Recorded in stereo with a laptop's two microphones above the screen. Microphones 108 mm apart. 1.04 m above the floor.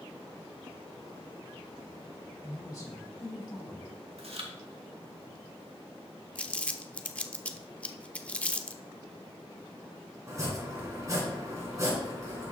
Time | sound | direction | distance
2.4 | a man speaking | 35° left (ahead or behind) | 2.5 m
4.2 | chewing | 65° right (ahead or behind) | 1.5 m
6.3 | crumpling | 15° left (ahead or behind) | 0.6 m
10.3 | chopping | 35° right (ahead or behind) | 2.5 m